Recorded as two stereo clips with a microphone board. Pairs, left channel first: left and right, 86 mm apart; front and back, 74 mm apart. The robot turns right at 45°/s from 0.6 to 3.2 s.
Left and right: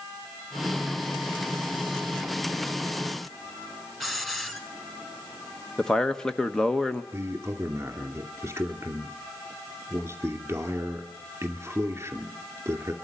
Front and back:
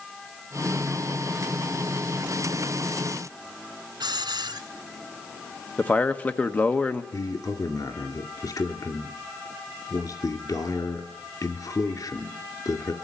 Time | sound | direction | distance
4.0 | a hiss | 175° left | 3 m
5.8 | a man speaking | 20° left | 0.9 m
7.1 | a man speaking | 35° right | 2.5 m